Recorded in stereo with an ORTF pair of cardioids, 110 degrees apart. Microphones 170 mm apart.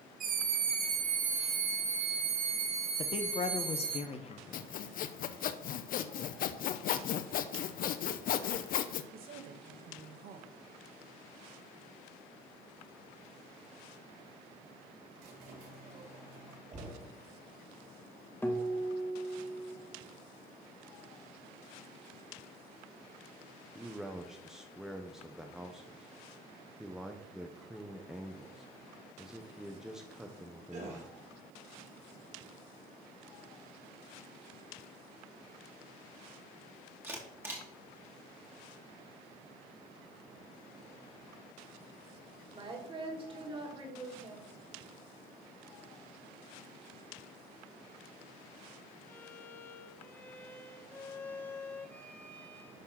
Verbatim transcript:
The big brother was very happy. He relished the squareness of the houses. He liked their clean angles, as if he had just cut them with a knife. My friends do not remove him.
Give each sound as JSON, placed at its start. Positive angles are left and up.
{"t": 0.2, "sound": "a scream", "azimuth_deg": -55, "distance_m": 3.5}
{"t": 3.0, "sound": "a woman speaking", "azimuth_deg": 35, "distance_m": 1.1}
{"t": 4.5, "sound": "sawing", "azimuth_deg": 60, "distance_m": 0.8}
{"t": 9.1, "sound": "a woman speaking", "azimuth_deg": -65, "distance_m": 1.9}
{"t": 15.2, "sound": "a squeak", "azimuth_deg": -65, "distance_m": 4.0}
{"t": 16.7, "sound": "knocking", "azimuth_deg": -50, "distance_m": 6.0}
{"t": 18.4, "sound": "a guitar", "azimuth_deg": 10, "distance_m": 1.8}
{"t": 23.8, "sound": "a man speaking", "azimuth_deg": -5, "distance_m": 1.0}
{"t": 30.7, "sound": "a gasp", "azimuth_deg": -50, "distance_m": 4.0}
{"t": 37.0, "sound": "a camera shutter", "azimuth_deg": -15, "distance_m": 3.0}
{"t": 42.5, "sound": "a woman speaking", "azimuth_deg": -30, "distance_m": 4.0}
{"t": 49.0, "sound": "a violin", "azimuth_deg": 10, "distance_m": 2.0}